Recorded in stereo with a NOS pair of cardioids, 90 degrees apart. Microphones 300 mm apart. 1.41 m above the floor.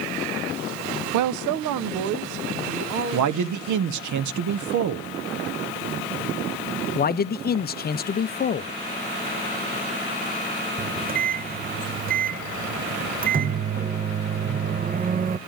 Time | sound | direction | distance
1.1 | a woman speaking | 70° right | 0.6 m
3.1 | a man speaking | 65° right | 1.2 m
7.0 | a man speaking | 30° left | 0.5 m
10.8 | a microwave | 30° right | 0.7 m